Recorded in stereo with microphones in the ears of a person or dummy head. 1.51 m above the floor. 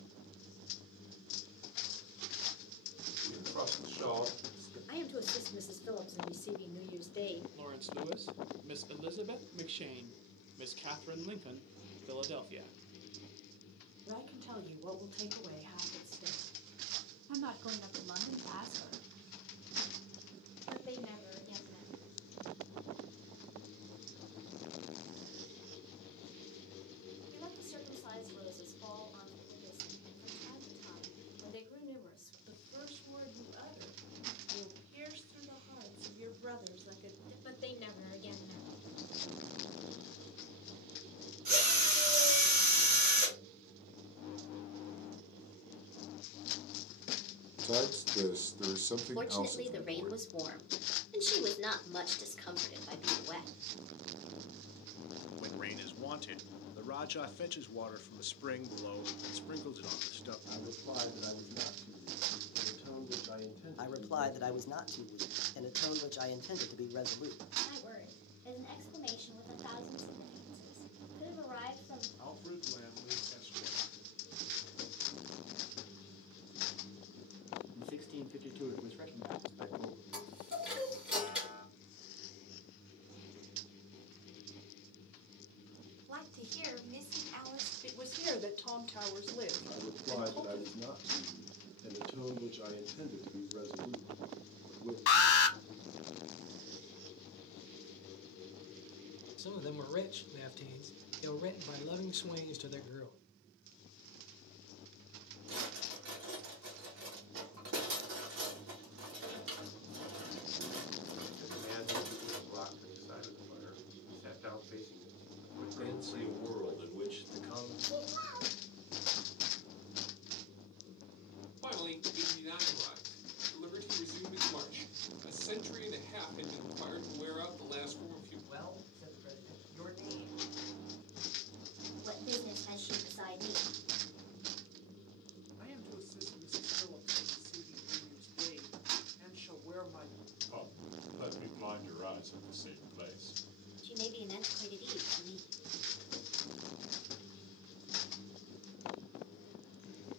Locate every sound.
3.2 s a man speaking: 55° right (ahead or behind), 0.8 m; by 4.8 s 10° right (ahead or behind), 0.7 m
4.9 s a woman speaking: 15° left (ahead or behind), 1.1 m
7.5 s a woman speaking: 40° right (ahead or behind), 0.5 m
14.1 s a woman speaking: 25° right (ahead or behind), 1.1 m
17.3 s a woman speaking: 70° right (ahead or behind), 0.5 m
20.7 s a woman speaking: 20° left (ahead or behind), 2.0 m
27.3 s a woman speaking: 30° left (ahead or behind), 1.4 m
32.5 s a woman speaking: 40° right (ahead or behind), 1.5 m
37.4 s a woman speaking: 30° left (ahead or behind), 1.0 m
41.5 s a drill: 30° right (ahead or behind), 1.3 m
47.6 s a man speaking: 15° right (ahead or behind), 0.6 m
49.1 s a woman speaking: centre (ahead or behind), 1.4 m
55.4 s a man speaking: 45° left (ahead or behind), 0.5 m
60.5 s a man speaking: 35° left (ahead or behind), 1.8 m
63.8 s a man speaking: 75° left (ahead or behind), 0.6 m
67.7 s a woman speaking: 15° left (ahead or behind), 1.5 m
72.2 s a man speaking: 15° left (ahead or behind), 0.8 m
77.7 s a man speaking: centre (ahead or behind), 2.5 m
80.1 s a chime: 10° right (ahead or behind), 2.5 m
86.1 s a woman speaking: 50° right (ahead or behind), 1.1 m
87.8 s a woman speaking: 5° left (ahead or behind), 1.4 m
89.7 s a man speaking: 40° right (ahead or behind), 2.5 m
95.1 s an alarm: 50° left (ahead or behind), 1.0 m
99.4 s a man speaking: 65° left (ahead or behind), 0.8 m
105.5 s a drawer: 45° right (ahead or behind), 0.9 m
111.4 s a man speaking: centre (ahead or behind), 1.4 m
115.8 s a man speaking: 5° right (ahead or behind), 2.5 m
117.8 s a child speaking: 15° right (ahead or behind), 0.7 m
121.6 s a man speaking: 25° right (ahead or behind), 2.5 m
128.5 s a man speaking: 10° right (ahead or behind), 2.5 m
132.0 s a woman speaking: 35° right (ahead or behind), 1.1 m
135.6 s a woman speaking: 20° right (ahead or behind), 1.4 m
140.5 s a man speaking: 25° right (ahead or behind), 2.0 m
143.8 s a woman speaking: 25° left (ahead or behind), 1.1 m